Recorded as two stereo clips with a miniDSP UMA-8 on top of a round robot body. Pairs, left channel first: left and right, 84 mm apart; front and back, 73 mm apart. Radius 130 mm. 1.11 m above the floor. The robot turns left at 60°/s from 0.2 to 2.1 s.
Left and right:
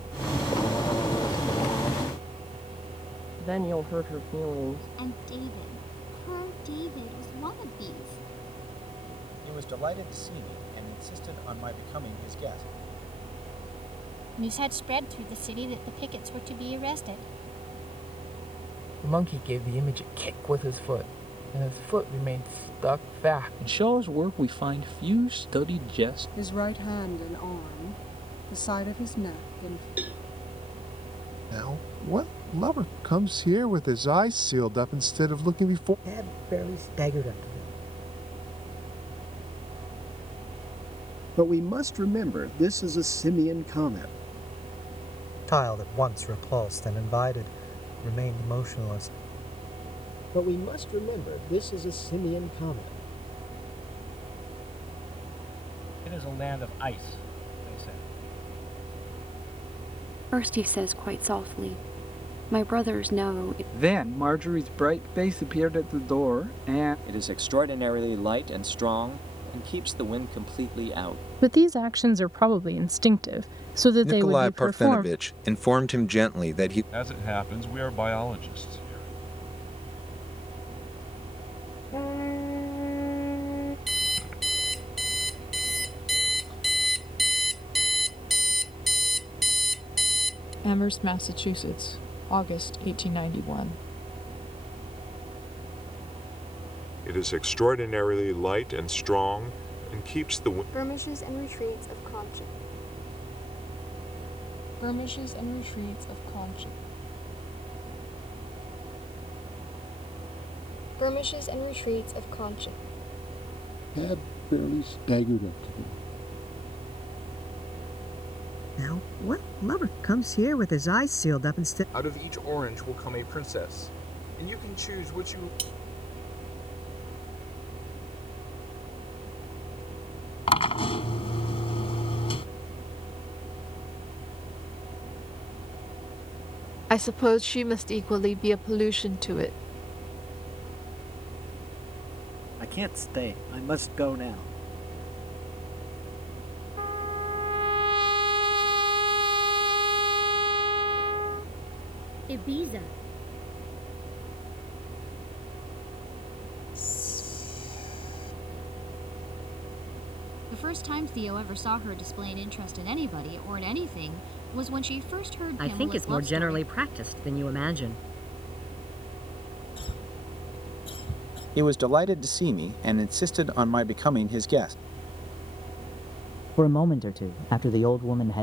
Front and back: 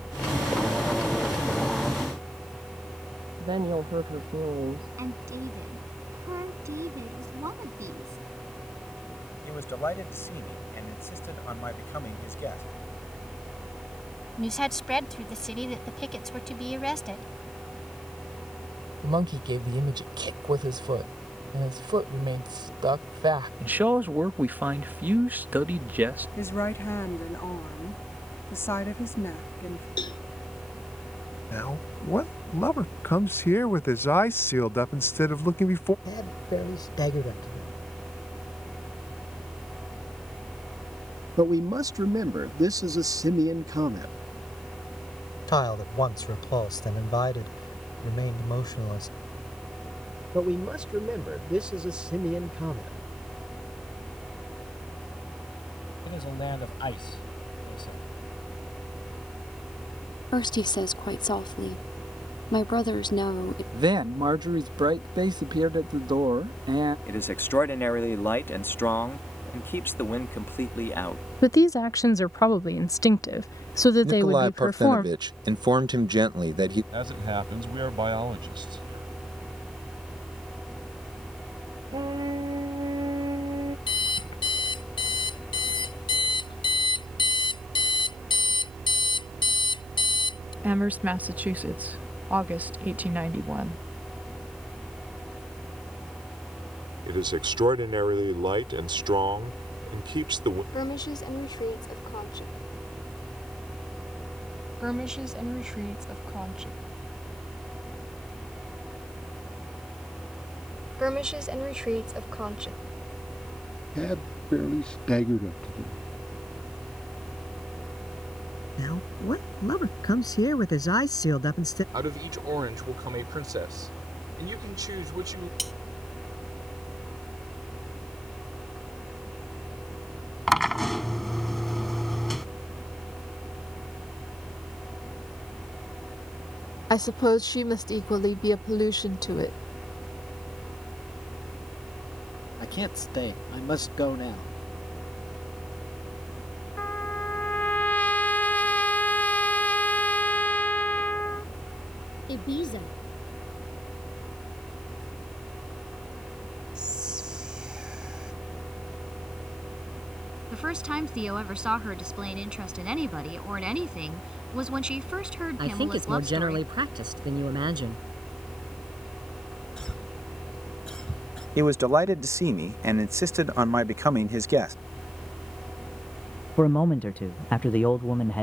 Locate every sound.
3.4 s a woman speaking: 175° right
5.0 s a woman speaking: 130° left
9.4 s a man speaking: 55° right
14.4 s a woman speaking: 85° right
19.0 s a woman speaking: 160° right
23.6 s a man speaking: 115° right
26.4 s a woman speaking: 60° left
30.0 s a cowbell: 20° right
31.5 s a man speaking: 60° right
36.0 s a man speaking: 30° right
41.4 s a man speaking: 145° right
45.5 s a man speaking: 35° left
50.3 s a man speaking: 100° left
56.0 s a man speaking: 15° left
60.3 s a woman speaking: 15° right
63.7 s a man speaking: 170° right
67.1 s a man speaking: 60° right
71.4 s a woman speaking: 45° right
74.0 s a man speaking: straight behind
76.9 s a man speaking: 170° left
81.9 s a trumpet: 145° left
83.9 s an alarm clock: straight ahead
90.6 s a woman speaking: 110° left
97.1 s a man speaking: 175° left
100.7 s a woman speaking: 30° left
104.8 s a woman speaking: 100° left
111.0 s a woman speaking: 100° left
114.0 s a man speaking: 80° left
118.8 s a man speaking: 35° left
121.9 s a man speaking: 145° left
125.6 s cutlery clinking: 90° right
130.5 s a drill: 90° left
136.9 s a woman speaking: 10° left
142.6 s a man speaking: 30° right
146.8 s a trumpet: 65° right
152.3 s a woman speaking: 15° right
156.8 s whispering: 100° left
160.5 s a woman speaking: 100° right
165.6 s a man speaking: 165° right
169.8 s a cough: 80° left
171.6 s a man speaking: 130° right
176.6 s a man speaking: 70° left